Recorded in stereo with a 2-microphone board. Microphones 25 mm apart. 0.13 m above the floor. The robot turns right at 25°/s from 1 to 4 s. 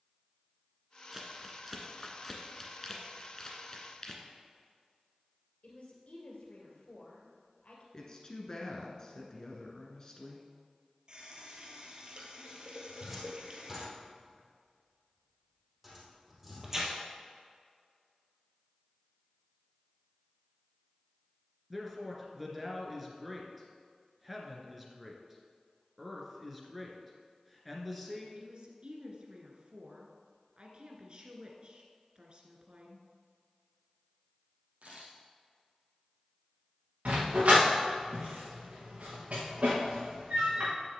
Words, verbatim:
It was either three or four. I c "It's too bad," said the other earnestly. Therefore the Tao is great, heaven is great, earth is great, and the sage It was either three or four. I can't be sure which, Darcy replied.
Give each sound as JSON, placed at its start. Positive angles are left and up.
{"t": 1.1, "sound": "crumpling", "side_deg": -15, "distance_m": 1.6}
{"t": 5.6, "sound": "a woman speaking", "side_deg": 60, "distance_m": 3.0}
{"t": 7.9, "sound": "a woman speaking", "side_deg": 25, "distance_m": 1.5}
{"t": 11.1, "sound": "a running tap", "side_deg": -35, "distance_m": 1.8}
{"t": 12.9, "sound": "a cupboard door", "side_deg": -10, "distance_m": 3.0}
{"t": 16.6, "sound": "tearing paper", "side_deg": -20, "distance_m": 2.5}
{"t": 21.7, "sound": "a man speaking", "side_deg": -5, "distance_m": 2.0}
{"t": 28.4, "sound": "a woman speaking", "side_deg": -45, "distance_m": 1.8}
{"t": 34.8, "sound": "a camera shutter", "side_deg": -65, "distance_m": 3.5}
{"t": 37.0, "sound": "a dog barking", "side_deg": -80, "distance_m": 4.5}